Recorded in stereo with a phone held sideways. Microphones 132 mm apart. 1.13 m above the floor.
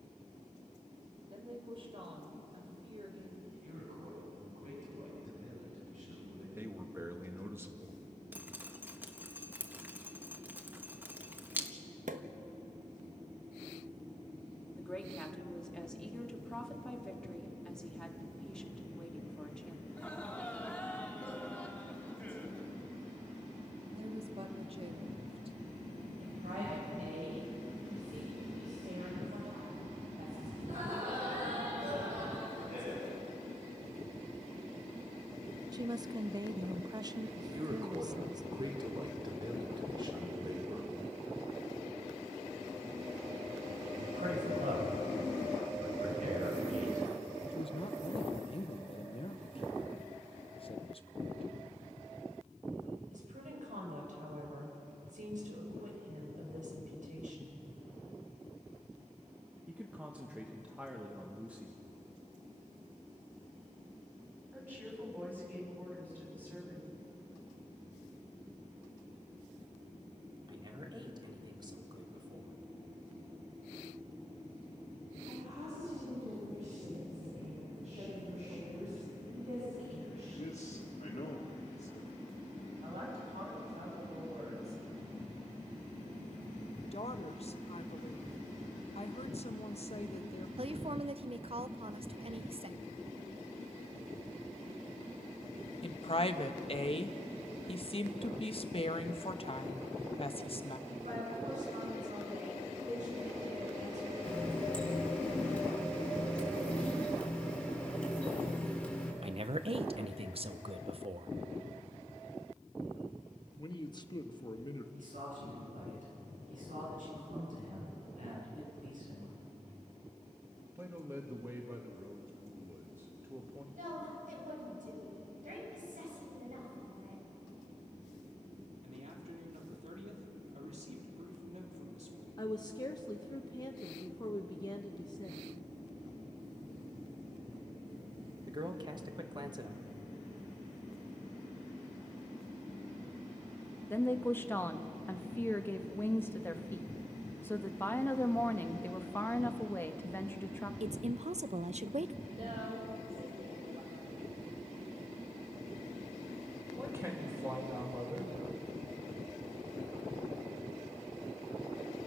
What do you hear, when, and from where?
1.3 s a woman speaking: 45° right (ahead or behind), 4.5 m
3.5 s a man speaking: 70° right (ahead or behind), 7.5 m
6.5 s a man speaking: 20° right (ahead or behind), 1.9 m
8.3 s dripping: 15° right (ahead or behind), 1.3 m
12.1 s a pop: 80° right, 1.1 m
14.8 s a woman speaking: 5° left (ahead or behind), 2.5 m
19.9 s laughter: 10° left (ahead or behind), 3 m
23.9 s a woman speaking: 45° right (ahead or behind), 1.6 m
26.2 s a woman speaking: 65° right (ahead or behind), 5.5 m
30.6 s laughter: 70° right (ahead or behind), 8.5 m
35.7 s a woman speaking: 30° right (ahead or behind), 0.5 m
37.4 s a man speaking: 35° right (ahead or behind), 3 m
44.0 s a man speaking: 85° right, 6 m
47.4 s a man speaking: 45° left (ahead or behind), 0.9 m
53.1 s a woman speaking: 80° right, 5.5 m
59.7 s a man speaking: 10° right (ahead or behind), 1.5 m
64.5 s a woman speaking: 15° right (ahead or behind), 6 m
70.5 s a woman speaking: 35° right (ahead or behind), 3 m
75.2 s a woman speaking: 60° right (ahead or behind), 8 m
80.4 s a man speaking: 60° left (ahead or behind), 1.6 m
82.8 s a woman speaking: 55° right (ahead or behind), 9 m
86.9 s a woman speaking: 50° left (ahead or behind), 1.1 m
90.6 s a woman speaking: 50° right (ahead or behind), 0.6 m
95.8 s a woman speaking: 45° left (ahead or behind), 1.1 m
100.9 s a woman speaking: 70° right (ahead or behind), 9.5 m
104.2 s a running tap: 10° left (ahead or behind), 2.5 m
109.2 s a woman speaking: 50° right (ahead or behind), 0.9 m
113.6 s a man speaking: 35° left (ahead or behind), 1.3 m
115.0 s a man speaking: 85° right, 10 m
120.8 s a man speaking: 20° right (ahead or behind), 1.4 m
123.8 s a woman speaking: 80° right, 8 m
128.8 s a man speaking: 60° right (ahead or behind), 3 m
132.4 s a woman speaking: 30° left (ahead or behind), 1.1 m
138.5 s a man speaking: 35° right (ahead or behind), 1.5 m
143.9 s a woman speaking: 15° left (ahead or behind), 1.0 m
150.8 s a woman speaking: 60° right (ahead or behind), 0.6 m
152.3 s a woman speaking: 50° right (ahead or behind), 3 m
156.8 s a man speaking: 20° right (ahead or behind), 4.5 m